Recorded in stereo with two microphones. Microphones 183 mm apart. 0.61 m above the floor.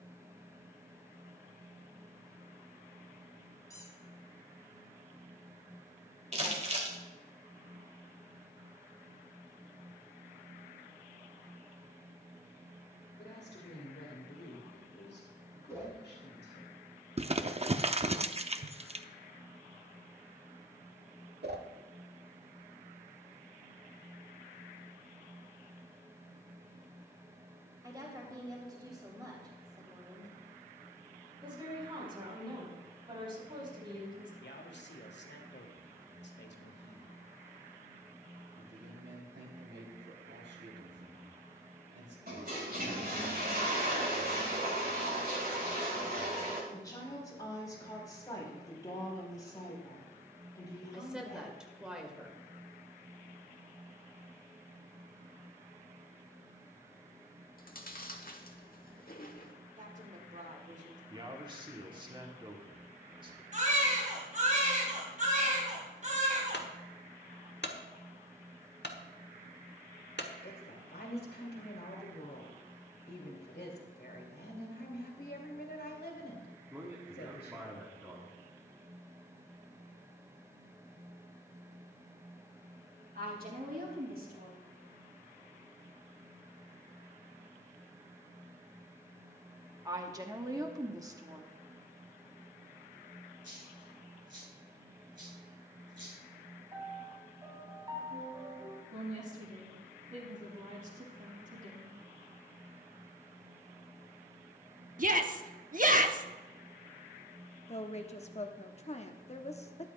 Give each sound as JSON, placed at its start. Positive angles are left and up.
{"t": 3.7, "sound": "a squeak", "side_deg": 15, "distance_m": 1.9}
{"t": 6.3, "sound": "crumpling", "side_deg": -35, "distance_m": 2.0}
{"t": 13.2, "sound": "a woman speaking", "side_deg": 65, "distance_m": 2.0}
{"t": 15.7, "sound": "a whoosh", "side_deg": -15, "distance_m": 2.5}
{"t": 17.2, "sound": "crumpling", "side_deg": -35, "distance_m": 0.5}
{"t": 21.4, "sound": "a whoosh", "side_deg": -65, "distance_m": 1.0}
{"t": 27.8, "sound": "a woman speaking", "side_deg": -20, "distance_m": 3.5}
{"t": 31.4, "sound": "a woman speaking", "side_deg": -25, "distance_m": 5.0}
{"t": 34.4, "sound": "a man speaking", "side_deg": 70, "distance_m": 1.7}
{"t": 38.6, "sound": "a man speaking", "side_deg": -80, "distance_m": 3.0}
{"t": 42.3, "sound": "a toilet flushing", "side_deg": -55, "distance_m": 3.0}
{"t": 46.7, "sound": "a woman speaking", "side_deg": 20, "distance_m": 4.5}
{"t": 50.9, "sound": "a woman speaking", "side_deg": -5, "distance_m": 2.0}
{"t": 57.6, "sound": "chewing", "side_deg": 50, "distance_m": 1.2}
{"t": 59.8, "sound": "a woman speaking", "side_deg": -45, "distance_m": 2.0}
{"t": 61.1, "sound": "a man speaking", "side_deg": -25, "distance_m": 1.8}
{"t": 63.5, "sound": "a baby crying", "side_deg": -40, "distance_m": 3.0}
{"t": 66.5, "sound": "a clunk", "side_deg": 70, "distance_m": 1.2}
{"t": 70.4, "sound": "a woman speaking", "side_deg": 60, "distance_m": 1.9}
{"t": 76.7, "sound": "a man speaking", "side_deg": -10, "distance_m": 1.5}
{"t": 83.2, "sound": "a woman speaking", "side_deg": -55, "distance_m": 4.0}
{"t": 89.8, "sound": "a woman speaking", "side_deg": -20, "distance_m": 1.1}
{"t": 93.4, "sound": "a dropped coin", "side_deg": -85, "distance_m": 6.0}
{"t": 96.7, "sound": "a piano", "side_deg": -20, "distance_m": 2.5}
{"t": 98.9, "sound": "a woman speaking", "side_deg": -45, "distance_m": 3.5}
{"t": 105.0, "sound": "a shout", "side_deg": -45, "distance_m": 1.0}
{"t": 107.7, "sound": "a woman speaking", "side_deg": 35, "distance_m": 0.9}